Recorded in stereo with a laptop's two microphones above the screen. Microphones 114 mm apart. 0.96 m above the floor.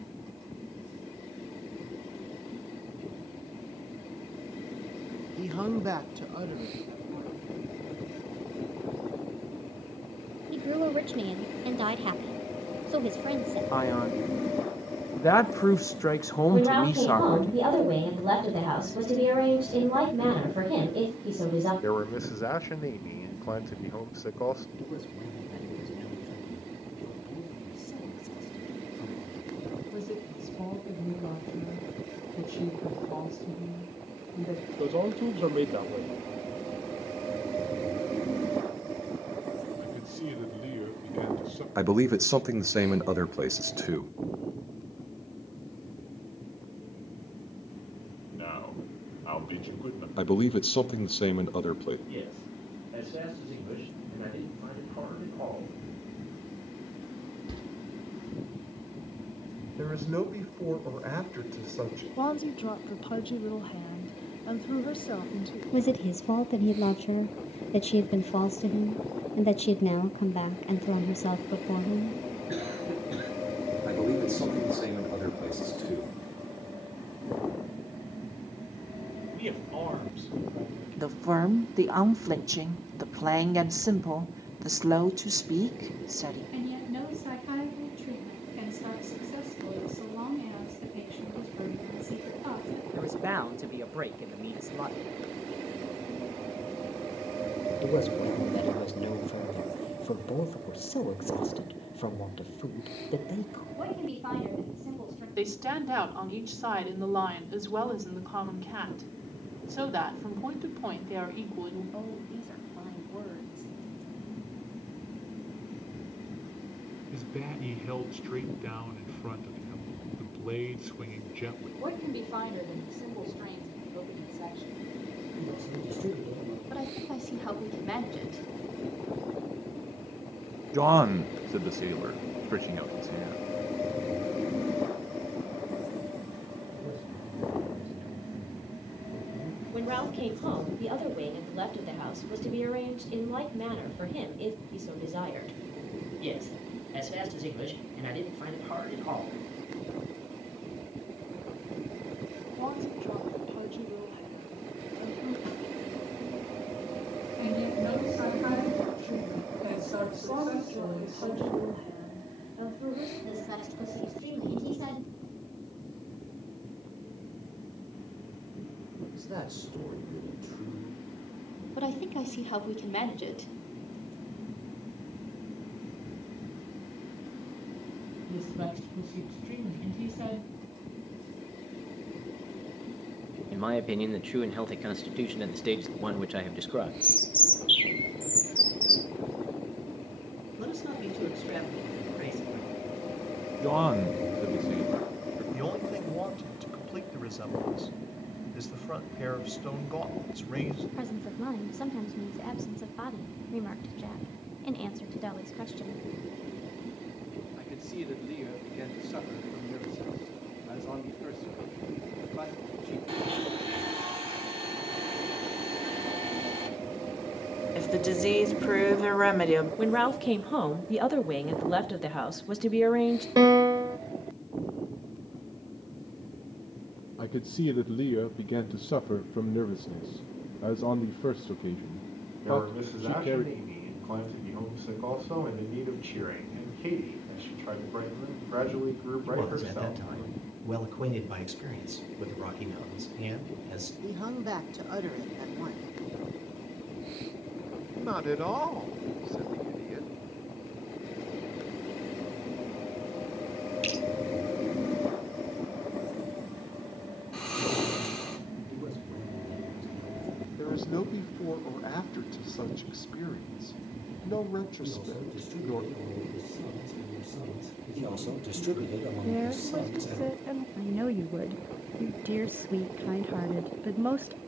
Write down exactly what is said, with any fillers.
He hung back to utter it. He grew a rich man and died happy. So his friends said. Ion. That proof strikes home when to Ralph me, came Socrates. Home, the other wing and the left of the house was to be arranged in like manner for him if he so desired. There were Missus Ash and Amy, inclined to be homesick also. It was when that it was now twenty, they were both so exhausted from all. Was it his fault that you got her, that she proved false to him? And that those arm tubes are made that way. I could see that Lear began to suck. I believe it's something the same in other places too. Now, I'll bid you good night. I believe it's something the same in other places. Yes, as fast as English, and I didn't find it hard at all. There is no before or after to such. Swansea dropped the pudgy little hand and threw herself into it. Was it his fault that he had loved her, that she had been false to him, and that she had now come back and thrown herself before him? I believe it's something the same in other places too. We have arms. The firm, the unflinching, the plain and simple, the slow to speak, steady. And yet no psychiatrical treatment can start successfully so long as the patient is brooding on secret thoughts. There is bound to be a break in the meanest life. It was well that it was no further, for both were so exhausted from want of food that they could. What can be finer than the simple strength? They stand out on each side in the lion as well as in the common cat, so that from point to point they are equal in. Oh, these are fine words. His bat he held straight down in front of him, the blade swinging gently. What can be finer than the simple strains of the opening section? He also distributed among. But I think I see how we can manage it. John, said the sailor, stretching out his hand. It was well that it was no further, for both. When Ralph came home, the other wing at the left of the house was to be arranged in like manner for him if he so desired. Yes, as fast as English, and I didn't find it hard at all. Swansea dropped the pudgy little hand and threw. And yet no psychiatrical treatment can start successfully. The pudgy little hand and threw her. This vexed pussy extremely, and he said. Is that story really true? But I think I see how we can manage it. This vexed pussy extremely, and he said. In my opinion, the true and healthy constitution of the state is the one which I have described. Let us not be too extravagant with our praise, however. John, said the sailor. The only thing wanting to complete the resemblance is the front pair of stone gauntlets raised. Presence of mind sometimes means absence of body, remarked Jack, in answer to Dolly's question. I could see that Lear began to suffer from nervousness, as on the first occasion, but she... If the disease prove irremediable. When Ralph came home, the other wing at the left of the house was to be arranged. I could see that Leah began to suffer from nervousness, as on the first occasion. There were Missus Ash and Amy, inclined to be homesick also and in need of cheering, and Katie, as she tried to brighten them, gradually grew bright herself. He was, at that time, well acquainted by experience with the Rocky Mountains, and as... He hung back to utter it at once. Not at all, said the idiot. It was well that it was no further. There is no before or after to such experience. No retrospect. He also distributed nor... among his sons and their sons. He also distributed among there his sons and... There he was to sit and... I know you would. You dear, sweet, kind-hearted, but most...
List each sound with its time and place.
5.4 s a man speaking: centre (ahead or behind), 0.8 m; by 7.4 s 60° right (ahead or behind), 1.5 m
10.5 s a woman speaking: 55° right (ahead or behind), 0.7 m
13.7 s a man speaking: 25° left (ahead or behind), 0.8 m
16.5 s a woman speaking: 55° right (ahead or behind), 5.5 m
21.8 s a man speaking: 30° left (ahead or behind), 0.8 m
24.8 s a man speaking: 5° right (ahead or behind), 5.5 m
29.9 s a woman speaking: 25° right (ahead or behind), 5.5 m
34.7 s a man speaking: 60° right (ahead or behind), 1.2 m
39.8 s a man speaking: 70° right (ahead or behind), 3 m
41.8 s a man speaking: 25° right (ahead or behind), 0.7 m
48.4 s a man speaking: 50° left (ahead or behind), 2.5 m
50.2 s a man speaking: 55° left (ahead or behind), 0.8 m
52.1 s a man speaking: 75° right (ahead or behind), 4.5 m
57.5 s a door slam: 50° right (ahead or behind), 2.5 m
59.8 s a man speaking: 25° right (ahead or behind), 3 m
62.2 s a woman speaking: 50° left (ahead or behind), 0.8 m
65.7 s a woman speaking: 70° left (ahead or behind), 0.9 m
72.5 s a cough: 75° right (ahead or behind), 10 m
73.8 s a man speaking: 20° right (ahead or behind), 5.5 m
79.3 s a man speaking: 80° right, 3 m
81.0 s a woman speaking: 30° right (ahead or behind), 1.1 m
86.5 s a woman speaking: 65° right (ahead or behind), 8.5 m
92.9 s a man speaking: 25° right (ahead or behind), 0.8 m
97.8 s a man speaking: 60° left (ahead or behind), 1.7 m
103.8 s a woman speaking: 80° right, 6 m
105.4 s a woman speaking: 30° right (ahead or behind), 3 m
111.9 s a woman speaking: 10° right (ahead or behind), 1.9 m
117.1 s a man speaking: 10° right (ahead or behind), 2.5 m
121.8 s a woman speaking: 45° right (ahead or behind), 3 m
125.4 s a man speaking: 70° right (ahead or behind), 9.5 m
126.7 s a woman speaking: 5° right (ahead or behind), 2 m
130.7 s a man speaking: 25° right (ahead or behind), 0.5 m
136.7 s a man speaking: 75° right (ahead or behind), 7.5 m
139.7 s a woman speaking: 85° right, 4 m
146.2 s a man speaking: 80° right, 6.5 m
152.6 s a woman speaking: 60° right (ahead or behind), 2.5 m
155.4 s a snare drum: 80° right, 5 m
157.4 s a woman speaking: 50° right (ahead or behind), 7 m
160.3 s a woman speaking: 75° right (ahead or behind), 3 m
163.2 s a woman speaking: 35° right (ahead or behind), 5 m
169.1 s a man speaking: 40° right (ahead or behind), 3.5 m
171.8 s a woman speaking: 80° left, 2.5 m
178.3 s a woman speaking: 70° right (ahead or behind), 5 m
183.5 s a man speaking: 5° right (ahead or behind), 0.7 m
187.0 s a bird: 50° left (ahead or behind), 1.1 m
190.6 s a man speaking: 80° right, 8.5 m
193.6 s a man speaking: 5° right (ahead or behind), 0.6 m
195.5 s a man speaking: centre (ahead or behind), 2 m
200.9 s a woman speaking: 5° left (ahead or behind), 1.1 m
207.6 s a man speaking: 5° right (ahead or behind), 2 m
213.1 s a blender: 55° right (ahead or behind), 2.5 m
217.8 s a woman speaking: 5° left (ahead or behind), 1.9 m
219.8 s a woman speaking: centre (ahead or behind), 1.2 m
223.4 s a piano: 35° right (ahead or behind), 0.8 m
227.2 s a man speaking: 50° left (ahead or behind), 0.6 m
232.4 s a man speaking: 65° right (ahead or behind), 6.5 m
239.2 s a man speaking: 80° right, 4 m
244.0 s a man speaking: 35° right (ahead or behind), 1.0 m
248.0 s a man speaking: 5° right (ahead or behind), 1.1 m
253.8 s dripping: 70° right (ahead or behind), 6.5 m
257.3 s snoring: 5° left (ahead or behind), 2 m
258.7 s a man speaking: 55° right (ahead or behind), 8.5 m
260.6 s a man speaking: 40° left (ahead or behind), 1.4 m
264.8 s a man speaking: 80° right, 8 m
267.9 s a man speaking: 60° right (ahead or behind), 2.5 m
269.2 s a woman speaking: 15° right (ahead or behind), 0.6 m
270.8 s a woman speaking: 15° right (ahead or behind), 0.6 m